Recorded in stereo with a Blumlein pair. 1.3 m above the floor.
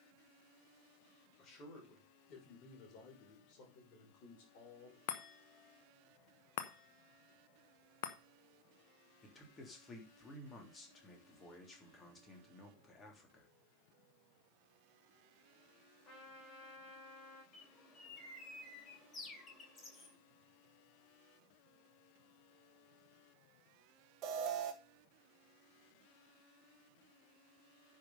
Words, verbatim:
Assuredly, if you mean as I do, something that includes all. It took this fleet three months to make the voyage from Constantinople to Africa.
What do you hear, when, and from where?
1.4 s a man speaking: 30° left, 6.5 m; by 5.0 s 50° left, 5 m
5.1 s a chime: 50° left, 1.1 m
9.2 s a man speaking: 20° left, 3.5 m
16.1 s a trumpet: 30° left, 5 m
17.5 s a bird: 20° left, 3 m
24.2 s an alarm: 35° right, 1.2 m